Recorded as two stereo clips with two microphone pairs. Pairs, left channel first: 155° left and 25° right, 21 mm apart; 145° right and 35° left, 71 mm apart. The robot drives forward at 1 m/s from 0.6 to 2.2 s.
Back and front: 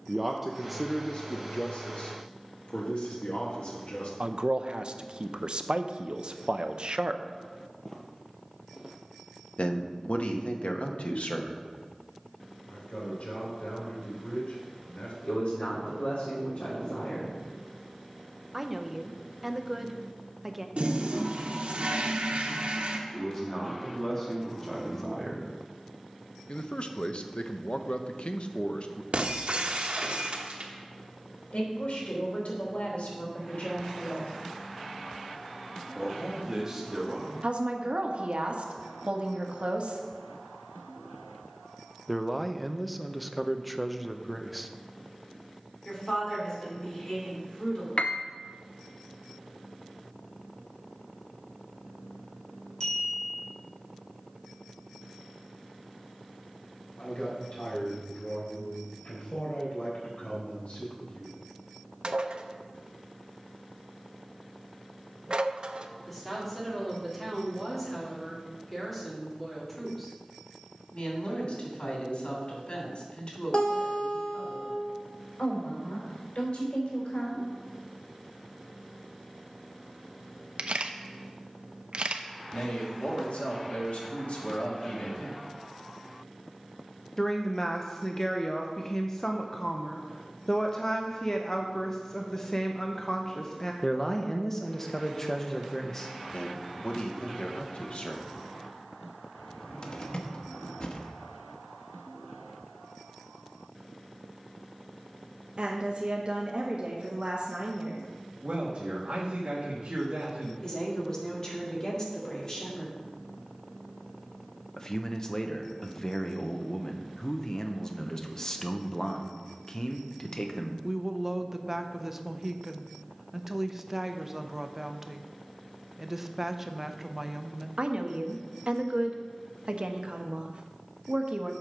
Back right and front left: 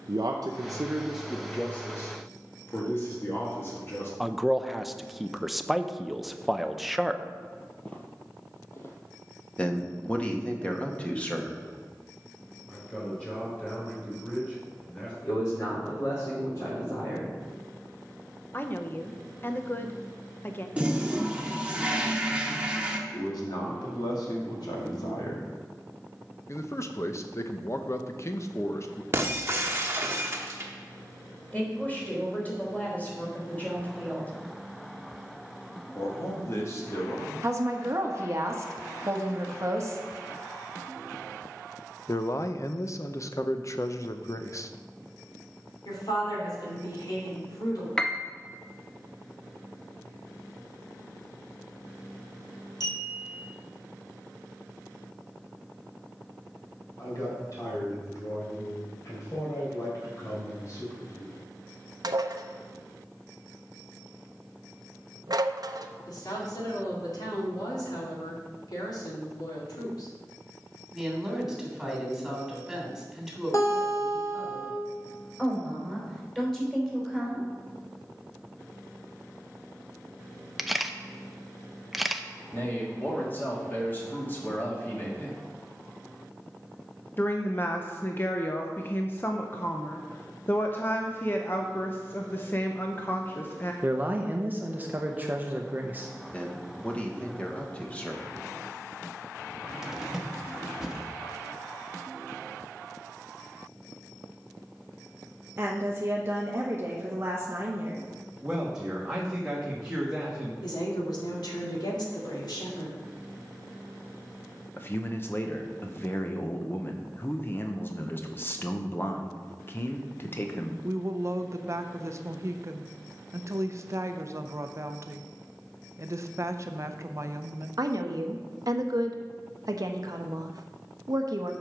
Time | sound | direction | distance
0.1 | a man speaking | 50° left | 0.6 m
4.2 | a man speaking | 50° right | 0.6 m
7.8 | footsteps | 165° left | 1.1 m
9.6 | a man speaking | 145° left | 1.0 m
12.7 | a man speaking | 145° left | 4.5 m
15.2 | a man speaking | 175° left | 4 m
18.5 | a woman speaking | 100° right | 0.7 m
20.8 | a toilet flushing | 35° right | 1.0 m
23.1 | a man speaking | 135° right | 2.5 m
26.5 | a man speaking | 175° left | 0.7 m
29.1 | breaking glass | 15° right | 1.0 m
31.5 | a woman speaking | 150° left | 3 m
36.0 | a man speaking | 95° right | 1.9 m
37.4 | a woman speaking | 10° right | 1.3 m
42.1 | a man speaking | 120° right | 0.6 m
45.9 | a woman speaking | 160° right | 3.5 m
48.0 | a piano | 140° left | 0.7 m
52.8 | a clink | 155° right | 3 m
57.0 | a man speaking | straight behind | 4 m
62.0 | dishes clattering | 15° left | 0.6 m
66.1 | a woman speaking | 125° right | 3 m
70.9 | a woman speaking | 125° left | 3 m
73.5 | a guitar | 175° left | 2.5 m
75.4 | a woman speaking | 130° left | 3 m
80.6 | a camera shutter | 50° right | 0.6 m
82.5 | a man speaking | 155° left | 2.5 m
87.2 | a woman speaking | 160° right | 0.7 m
93.8 | a man speaking | 85° left | 0.7 m
96.3 | a man speaking | 150° left | 1.3 m
99.4 | a cupboard door | 115° left | 1.1 m
105.6 | a woman speaking | 10° right | 1.0 m
108.4 | a man speaking | 40° right | 1.4 m
110.6 | a woman speaking | 150° right | 1.9 m
114.8 | a man speaking | 170° right | 0.7 m
120.8 | a woman speaking | 40° left | 0.6 m
127.8 | a woman speaking | 5° left | 0.9 m